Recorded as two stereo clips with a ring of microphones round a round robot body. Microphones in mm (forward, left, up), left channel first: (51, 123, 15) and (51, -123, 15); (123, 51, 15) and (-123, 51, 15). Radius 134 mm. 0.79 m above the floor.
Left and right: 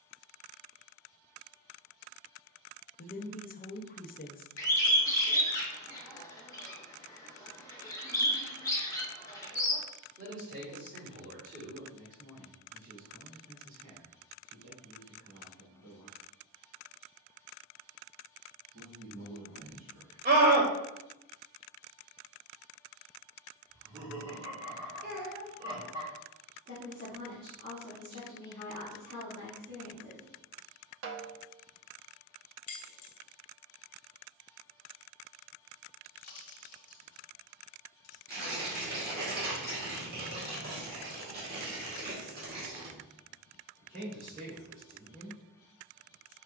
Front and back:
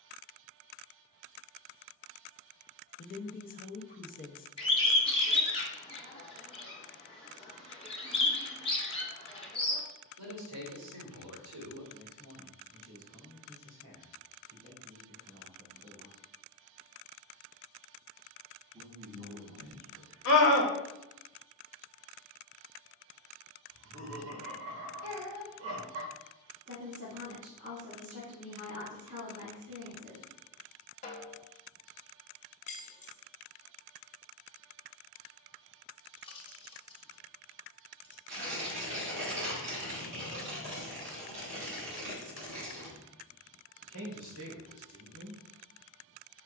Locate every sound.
3.0 s a woman speaking: 45° left, 0.7 m
4.6 s a bird: 30° left, 1.1 m
10.2 s a man speaking: 150° right, 1.7 m
11.9 s a man speaking: 135° right, 2 m
18.7 s a man speaking: 120° right, 1.5 m
20.2 s a scream: 35° right, 1.0 m
23.7 s laughter: 160° right, 1.7 m
25.0 s a child speaking: 145° right, 1.9 m
26.6 s a woman speaking: 140° right, 1.8 m
31.0 s a snare drum: 60° right, 0.5 m
32.7 s keys jangling: 60° left, 0.9 m
36.0 s a pop: 70° left, 1.1 m
38.3 s tearing paper: 145° right, 1.9 m
43.8 s a man speaking: 145° right, 2 m